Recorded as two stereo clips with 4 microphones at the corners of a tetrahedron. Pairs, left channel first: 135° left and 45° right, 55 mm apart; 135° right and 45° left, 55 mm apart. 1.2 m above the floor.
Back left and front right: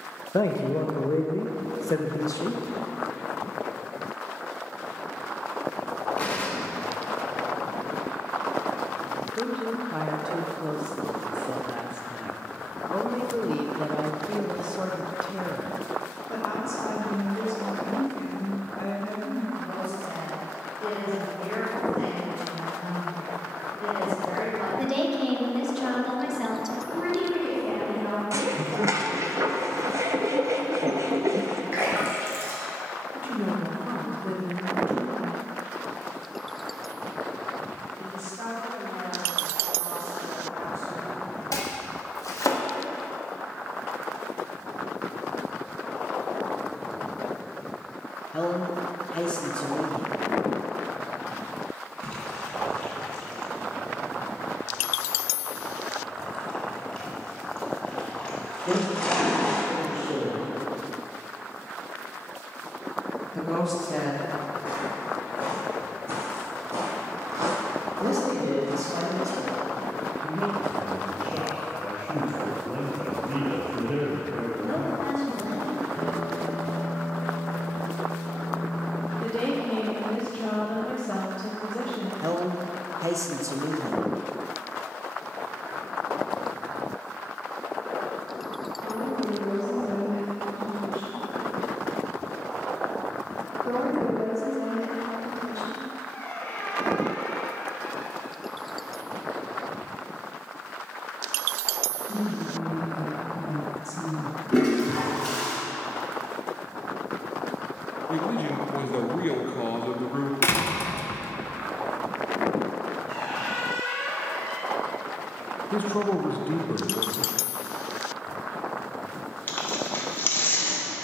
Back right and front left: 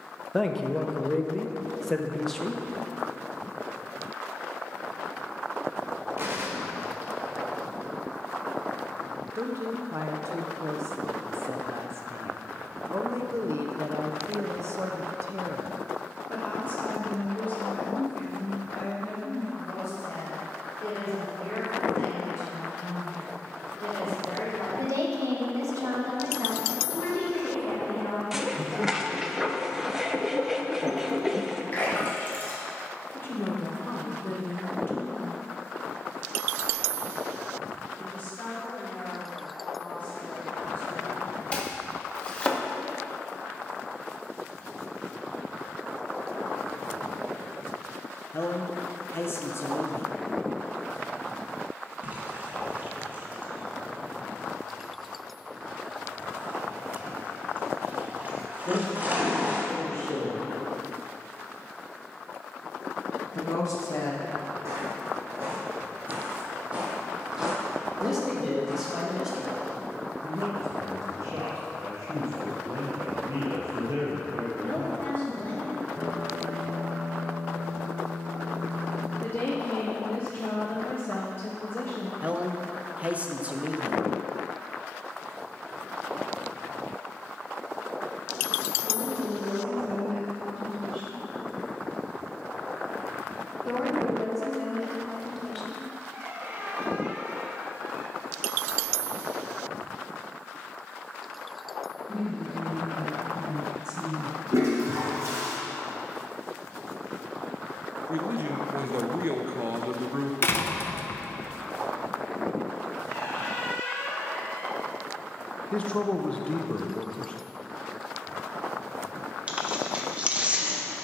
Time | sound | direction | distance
0.3 | a man speaking | 140° left | 0.6 m
6.2 | a gunshot | 75° left | 0.8 m
9.3 | a woman speaking | 25° left | 0.5 m
16.3 | a woman speaking | 170° left | 1.3 m
19.6 | a woman speaking | 100° right | 1.8 m
24.8 | a woman speaking | 35° left | 1.2 m
26.9 | a woman speaking | 125° right | 3 m
28.3 | dishes clattering | 35° right | 0.5 m
31.7 | a splash | 85° right | 1.3 m
33.1 | a woman speaking | 95° right | 1.1 m
38.0 | a woman speaking | 80° right | 2.5 m
41.5 | chopping | 160° left | 0.9 m
48.3 | a man speaking | 155° right | 0.8 m
52.0 | a splash | 75° left | 1.3 m
58.6 | a man speaking | 115° right | 2.5 m
63.3 | a woman speaking | 135° right | 0.9 m
64.7 | footsteps | 20° left | 2.5 m
68.0 | a man speaking | 35° right | 1.6 m
70.2 | a man speaking | 20° left | 1.1 m
74.6 | a woman speaking | 75° right | 2.0 m
75.9 | a piano | 45° left | 2.5 m
79.2 | a woman speaking | 160° right | 0.7 m
82.2 | a man speaking | 20° right | 0.6 m
88.8 | a woman speaking | 40° right | 1.8 m
93.7 | a woman speaking | 45° right | 1.3 m
96.1 | a squeak | 85° left | 0.9 m
102.1 | a woman speaking | 120° left | 1.2 m
104.5 | a toilet flushing | 50° left | 2.5 m
108.1 | a man speaking | 85° left | 0.6 m
110.4 | a door slam | straight behind | 0.5 m
113.1 | a squeak | 145° right | 2.5 m
115.7 | a man speaking | 170° left | 0.6 m
119.5 | tearing paper | 100° left | 0.7 m